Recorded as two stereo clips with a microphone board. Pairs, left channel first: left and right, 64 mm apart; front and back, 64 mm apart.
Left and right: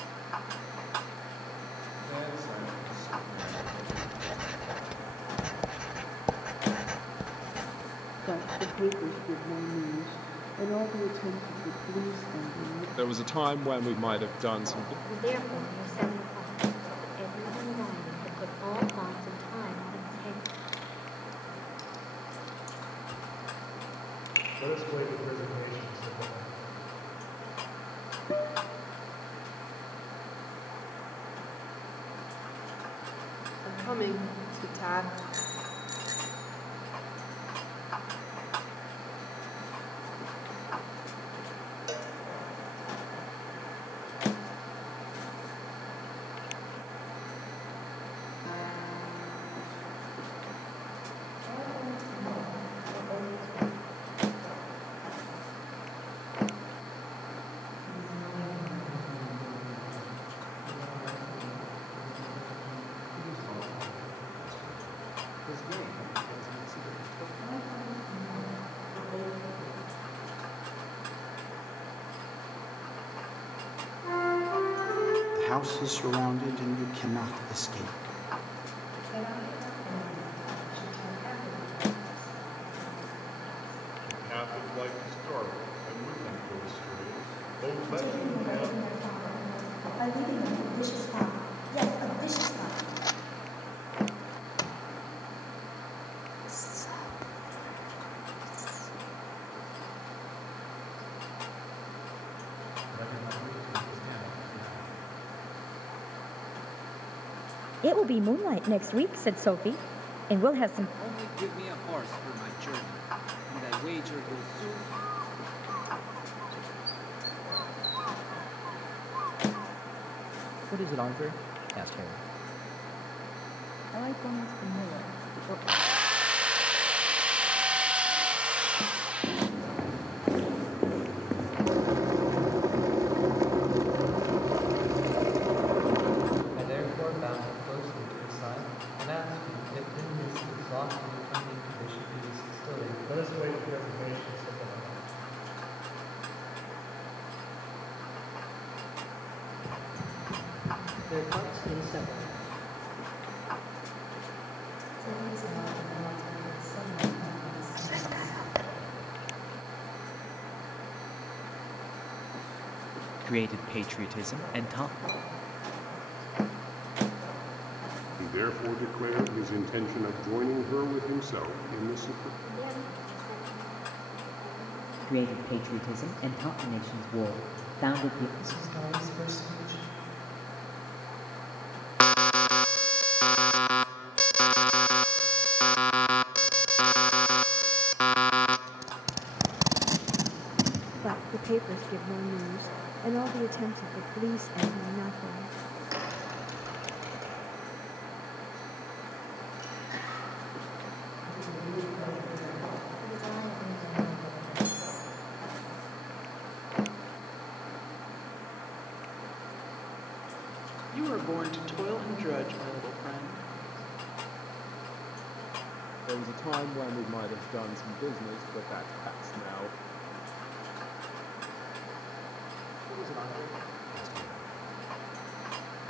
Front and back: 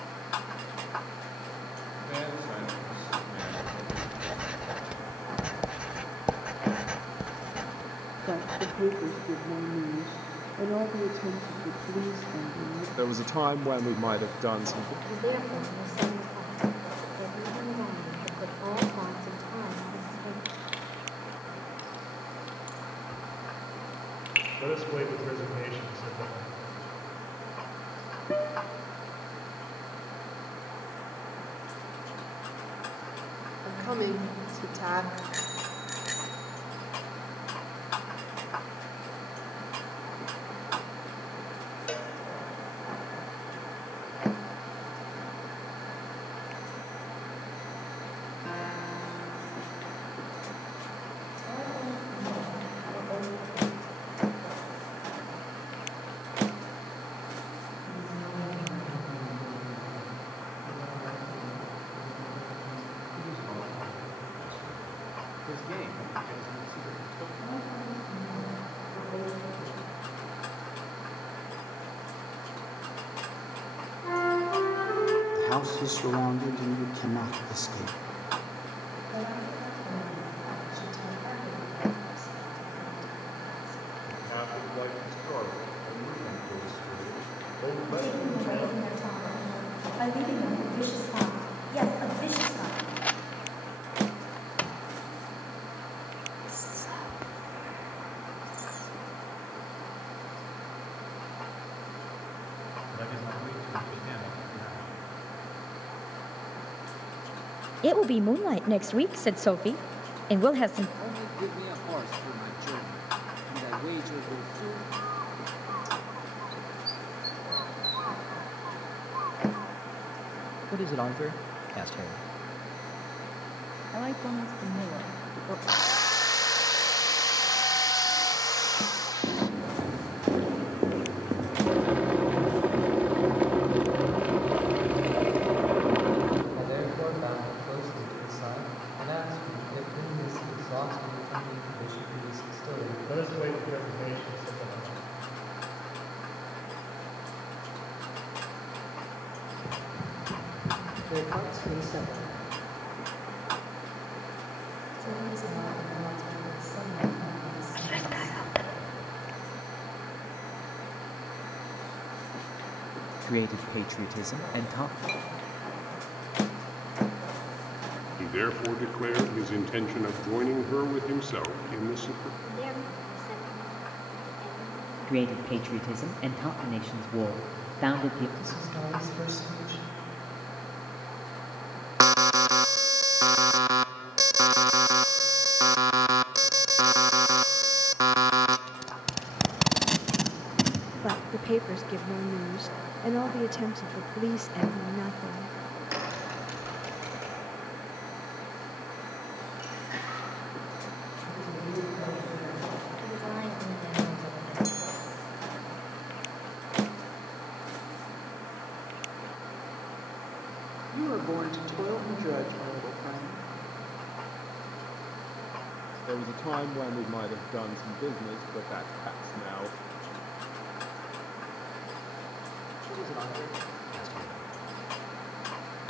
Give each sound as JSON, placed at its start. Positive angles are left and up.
{"t": 1.9, "sound": "a man speaking", "azimuth_deg": -110, "distance_m": 5.0}
{"t": 3.4, "sound": "writing", "azimuth_deg": -135, "distance_m": 0.5}
{"t": 8.3, "sound": "a woman speaking", "azimuth_deg": 140, "distance_m": 1.2}
{"t": 13.0, "sound": "a man speaking", "azimuth_deg": -170, "distance_m": 0.5}
{"t": 15.0, "sound": "a woman speaking", "azimuth_deg": 165, "distance_m": 2.5}
{"t": 20.4, "sound": "crushing", "azimuth_deg": 115, "distance_m": 2.5}
{"t": 24.6, "sound": "a man speaking", "azimuth_deg": 85, "distance_m": 3.5}
{"t": 28.3, "sound": "a guitar", "azimuth_deg": 60, "distance_m": 0.8}
{"t": 33.6, "sound": "a woman speaking", "azimuth_deg": 145, "distance_m": 2.0}
{"t": 35.1, "sound": "a bicycle bell", "azimuth_deg": -95, "distance_m": 2.5}
{"t": 41.9, "sound": "a cowbell", "azimuth_deg": -70, "distance_m": 1.1}
{"t": 48.5, "sound": "a guitar", "azimuth_deg": 80, "distance_m": 5.0}
{"t": 51.5, "sound": "a woman speaking", "azimuth_deg": -105, "distance_m": 4.0}
{"t": 57.9, "sound": "a woman speaking", "azimuth_deg": 40, "distance_m": 9.0}
{"t": 63.2, "sound": "a man speaking", "azimuth_deg": -115, "distance_m": 7.5}
{"t": 65.5, "sound": "a man speaking", "azimuth_deg": 110, "distance_m": 3.5}
{"t": 67.4, "sound": "a woman speaking", "azimuth_deg": -10, "distance_m": 8.0}
{"t": 74.0, "sound": "a flute", "azimuth_deg": 55, "distance_m": 5.0}
{"t": 75.3, "sound": "a man speaking", "azimuth_deg": -5, "distance_m": 1.7}
{"t": 79.1, "sound": "a woman speaking", "azimuth_deg": 160, "distance_m": 6.0}
{"t": 84.1, "sound": "a man speaking", "azimuth_deg": -5, "distance_m": 4.0}
{"t": 87.9, "sound": "a woman speaking", "azimuth_deg": 60, "distance_m": 6.0}
{"t": 92.3, "sound": "a rattle", "azimuth_deg": 65, "distance_m": 0.7}
{"t": 96.5, "sound": "whispering", "azimuth_deg": 125, "distance_m": 1.4}
{"t": 102.9, "sound": "a man speaking", "azimuth_deg": -65, "distance_m": 5.0}
{"t": 107.8, "sound": "a woman speaking", "azimuth_deg": -85, "distance_m": 0.5}
{"t": 111.0, "sound": "a man speaking", "azimuth_deg": 180, "distance_m": 1.3}
{"t": 114.9, "sound": "a bird", "azimuth_deg": -155, "distance_m": 0.7}
{"t": 120.7, "sound": "a man speaking", "azimuth_deg": -55, "distance_m": 0.6}
{"t": 123.9, "sound": "a woman speaking", "azimuth_deg": 95, "distance_m": 1.1}
{"t": 125.7, "sound": "a drill", "azimuth_deg": -20, "distance_m": 0.6}
{"t": 129.2, "sound": "footsteps", "azimuth_deg": -170, "distance_m": 5.5}
{"t": 131.7, "sound": "boiling", "azimuth_deg": -115, "distance_m": 1.6}
{"t": 136.5, "sound": "a man speaking", "azimuth_deg": -165, "distance_m": 5.0}
{"t": 143.1, "sound": "a man speaking", "azimuth_deg": -50, "distance_m": 3.5}
{"t": 149.7, "sound": "running footsteps", "azimuth_deg": -130, "distance_m": 4.0}
{"t": 151.1, "sound": "a man speaking", "azimuth_deg": -160, "distance_m": 2.5}
{"t": 155.0, "sound": "a woman speaking", "azimuth_deg": 140, "distance_m": 4.0}
{"t": 157.8, "sound": "whispering", "azimuth_deg": -65, "distance_m": 1.7}
{"t": 163.3, "sound": "a man speaking", "azimuth_deg": 10, "distance_m": 0.8}
{"t": 165.1, "sound": "a clink", "azimuth_deg": -90, "distance_m": 1.7}
{"t": 168.2, "sound": "a man speaking", "azimuth_deg": -80, "distance_m": 1.8}
{"t": 172.4, "sound": "a woman speaking", "azimuth_deg": -90, "distance_m": 2.5}
{"t": 175.1, "sound": "a man speaking", "azimuth_deg": 100, "distance_m": 1.3}
{"t": 178.4, "sound": "a woman speaking", "azimuth_deg": -135, "distance_m": 4.5}
{"t": 182.0, "sound": "an alarm", "azimuth_deg": 160, "distance_m": 0.5}
{"t": 188.7, "sound": "tape being pulled", "azimuth_deg": -85, "distance_m": 1.1}
{"t": 191.0, "sound": "a woman speaking", "azimuth_deg": -100, "distance_m": 0.8}
{"t": 195.7, "sound": "a crack", "azimuth_deg": -130, "distance_m": 9.0}
{"t": 201.2, "sound": "a woman speaking", "azimuth_deg": 50, "distance_m": 6.0}
{"t": 203.0, "sound": "a woman speaking", "azimuth_deg": 115, "distance_m": 2.5}
{"t": 204.7, "sound": "a chime", "azimuth_deg": -25, "distance_m": 5.5}
{"t": 210.9, "sound": "a woman speaking", "azimuth_deg": 180, "distance_m": 2.5}
{"t": 216.1, "sound": "a man speaking", "azimuth_deg": 60, "distance_m": 0.7}
{"t": 222.9, "sound": "a man speaking", "azimuth_deg": -75, "distance_m": 2.5}